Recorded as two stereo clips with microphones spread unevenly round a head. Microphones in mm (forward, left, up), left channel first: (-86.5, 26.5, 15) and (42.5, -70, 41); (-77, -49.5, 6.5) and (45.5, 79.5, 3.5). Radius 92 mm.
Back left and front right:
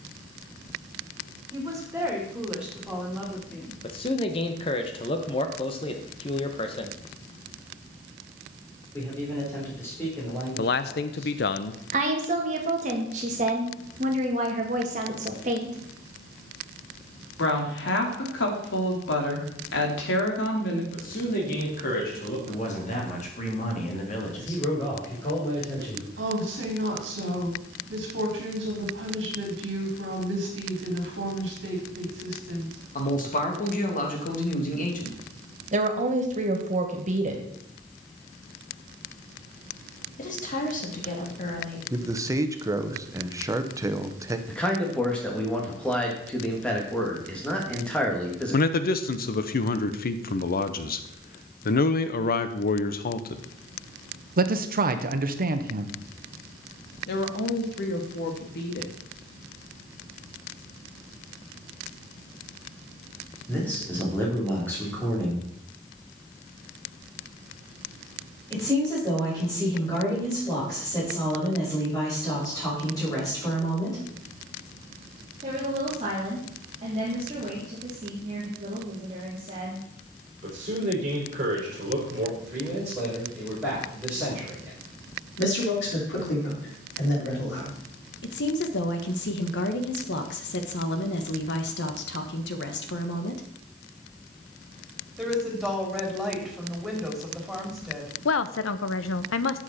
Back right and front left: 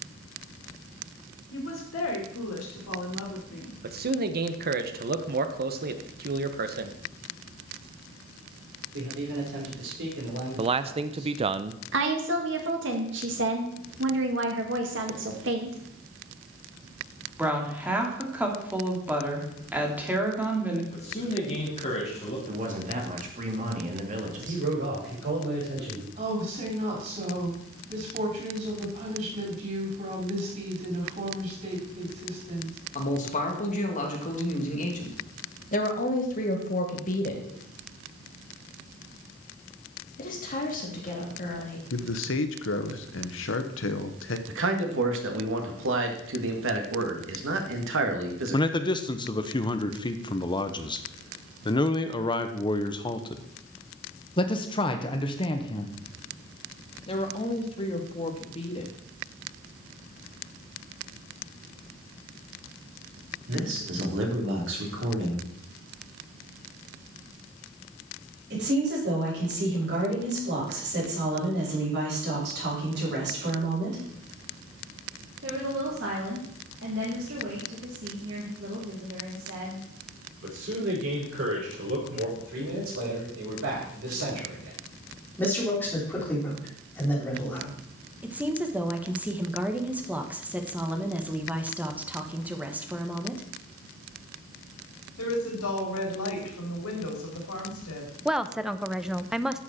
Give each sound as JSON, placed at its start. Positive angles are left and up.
{"t": 1.5, "sound": "a woman speaking", "azimuth_deg": -105, "distance_m": 2.0}
{"t": 3.8, "sound": "a man speaking", "azimuth_deg": 85, "distance_m": 1.1}
{"t": 8.9, "sound": "a man speaking", "azimuth_deg": 65, "distance_m": 4.0}
{"t": 10.6, "sound": "a man speaking", "azimuth_deg": 105, "distance_m": 0.5}
{"t": 11.9, "sound": "a woman speaking", "azimuth_deg": 15, "distance_m": 2.0}
{"t": 17.4, "sound": "a woman speaking", "azimuth_deg": 130, "distance_m": 2.5}
{"t": 20.9, "sound": "a man speaking", "azimuth_deg": 175, "distance_m": 4.0}
{"t": 22.5, "sound": "a man speaking", "azimuth_deg": 95, "distance_m": 2.5}
{"t": 24.3, "sound": "a man speaking", "azimuth_deg": 75, "distance_m": 6.5}
{"t": 26.2, "sound": "a woman speaking", "azimuth_deg": -5, "distance_m": 3.5}
{"t": 33.0, "sound": "a man speaking", "azimuth_deg": 180, "distance_m": 2.5}
{"t": 35.7, "sound": "a woman speaking", "azimuth_deg": -85, "distance_m": 1.8}
{"t": 40.2, "sound": "a woman speaking", "azimuth_deg": 180, "distance_m": 3.5}
{"t": 41.9, "sound": "a man speaking", "azimuth_deg": -110, "distance_m": 1.0}
{"t": 44.5, "sound": "a man speaking", "azimuth_deg": 60, "distance_m": 1.9}
{"t": 48.5, "sound": "a man speaking", "azimuth_deg": 160, "distance_m": 0.9}
{"t": 54.4, "sound": "a man speaking", "azimuth_deg": -70, "distance_m": 1.0}
{"t": 57.1, "sound": "a woman speaking", "azimuth_deg": 165, "distance_m": 1.9}
{"t": 63.5, "sound": "a man speaking", "azimuth_deg": 65, "distance_m": 4.0}
{"t": 68.5, "sound": "a woman speaking", "azimuth_deg": 70, "distance_m": 6.5}
{"t": 75.4, "sound": "a woman speaking", "azimuth_deg": 20, "distance_m": 3.5}
{"t": 80.4, "sound": "a man speaking", "azimuth_deg": 15, "distance_m": 5.0}
{"t": 82.4, "sound": "a man speaking", "azimuth_deg": 50, "distance_m": 6.0}
{"t": 85.4, "sound": "a man speaking", "azimuth_deg": 145, "distance_m": 4.0}
{"t": 88.2, "sound": "a woman speaking", "azimuth_deg": 130, "distance_m": 1.4}
{"t": 95.2, "sound": "a woman speaking", "azimuth_deg": -125, "distance_m": 3.0}
{"t": 98.2, "sound": "a woman speaking", "azimuth_deg": 135, "distance_m": 0.7}